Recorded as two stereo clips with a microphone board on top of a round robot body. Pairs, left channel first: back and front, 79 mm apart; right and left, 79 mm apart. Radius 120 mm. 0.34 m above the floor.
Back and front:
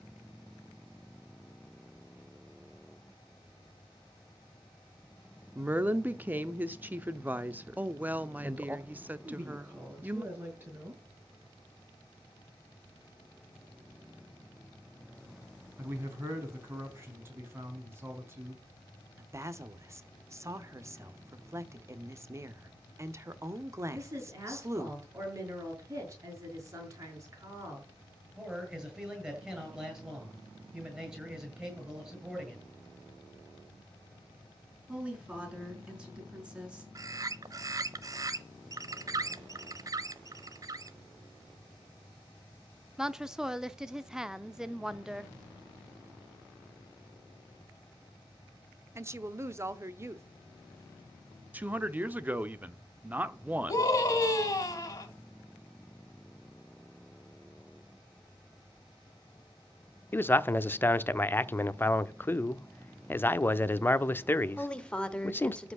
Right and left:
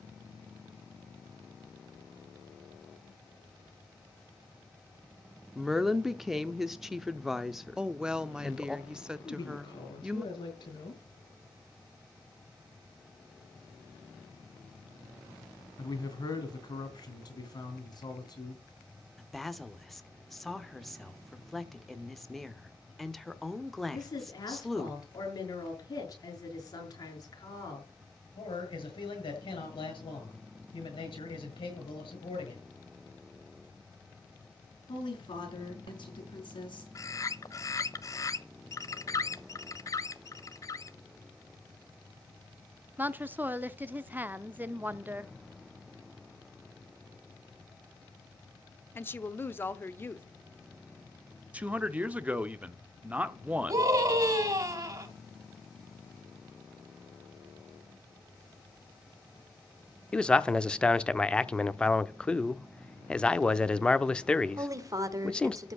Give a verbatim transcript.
Merlin became his chief advisor. "Oh, well, my dear," he said to her, "you might like to know." "And we have heard of the corruption to be found in solitude." The basilisk saw herself reflected in this mirror, and her own glance This is asphalt, slew. or mineral pitch, as it is sometimes called. Horror is a feeling that cannot last long. Human nature isn't capable of supporting it. "Holy Father," answered the princess, Montresor lifted his hands in wonder. "And she will lose all her youth." Two hundred years ago, even. Not one. He was often as astonished at my acumen in following a clue as I was at his marvelous theories. "Holy Father," which seems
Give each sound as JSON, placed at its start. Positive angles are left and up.
{"t": 5.5, "sound": "a woman speaking", "azimuth_deg": 10, "distance_m": 0.9}
{"t": 7.8, "sound": "a woman speaking", "azimuth_deg": 25, "distance_m": 0.8}
{"t": 9.2, "sound": "a woman speaking", "azimuth_deg": -65, "distance_m": 7.0}
{"t": 15.8, "sound": "a man speaking", "azimuth_deg": -60, "distance_m": 4.0}
{"t": 19.2, "sound": "a woman speaking", "azimuth_deg": -5, "distance_m": 1.4}
{"t": 23.9, "sound": "a woman speaking", "azimuth_deg": -55, "distance_m": 6.0}
{"t": 28.4, "sound": "a man speaking", "azimuth_deg": -80, "distance_m": 8.5}
{"t": 34.9, "sound": "a woman speaking", "azimuth_deg": -80, "distance_m": 5.5}
{"t": 37.0, "sound": "a bird", "azimuth_deg": -45, "distance_m": 0.9}
{"t": 43.0, "sound": "a woman speaking", "azimuth_deg": 70, "distance_m": 0.9}
{"t": 49.0, "sound": "a woman speaking", "azimuth_deg": -40, "distance_m": 1.1}
{"t": 51.5, "sound": "a man speaking", "azimuth_deg": 40, "distance_m": 1.1}
{"t": 53.7, "sound": "a scream", "azimuth_deg": 130, "distance_m": 3.5}
{"t": 60.1, "sound": "a man speaking", "azimuth_deg": -155, "distance_m": 0.9}
{"t": 64.6, "sound": "a woman speaking", "azimuth_deg": 105, "distance_m": 1.9}